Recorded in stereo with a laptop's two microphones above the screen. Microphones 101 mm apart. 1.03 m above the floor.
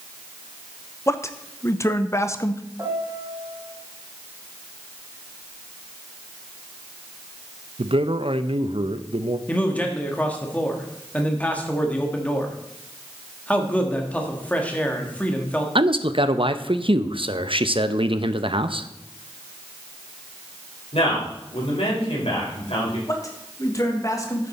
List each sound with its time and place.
1.1 s a man speaking: 30° left (ahead or behind), 0.8 m
2.8 s a piano: 30° right (ahead or behind), 4.5 m
7.8 s a man speaking: 65° right (ahead or behind), 0.7 m
9.5 s a man speaking: 15° left (ahead or behind), 1.5 m
15.8 s a man speaking: 60° right (ahead or behind), 0.8 m
20.9 s a man speaking: 75° left (ahead or behind), 5 m
23.1 s a man speaking: 35° left (ahead or behind), 1.5 m